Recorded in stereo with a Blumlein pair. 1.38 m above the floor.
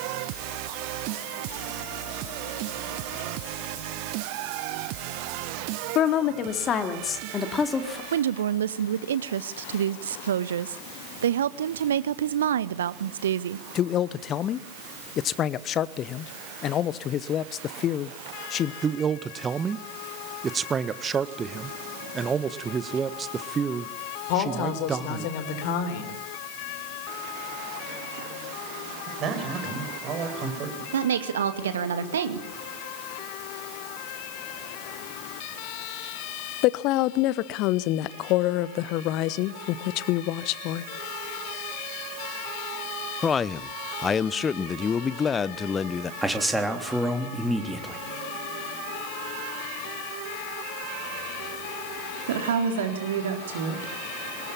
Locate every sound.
6.0 s a woman speaking: 35° left, 2.5 m; by 8.0 s 15° left, 3 m
8.1 s a woman speaking: 65° right, 0.7 m
13.8 s a man speaking: 30° left, 0.8 m
18.8 s a man speaking: 20° right, 1.1 m
24.3 s a woman speaking: 45° left, 4 m
29.1 s a man speaking: 30° right, 5.5 m
30.9 s a woman speaking: 65° right, 2 m
36.6 s a woman speaking: 40° left, 1.0 m
43.2 s a man speaking: 20° left, 0.8 m
46.2 s a man speaking: 5° right, 3.5 m
52.3 s a woman speaking: 60° right, 3.5 m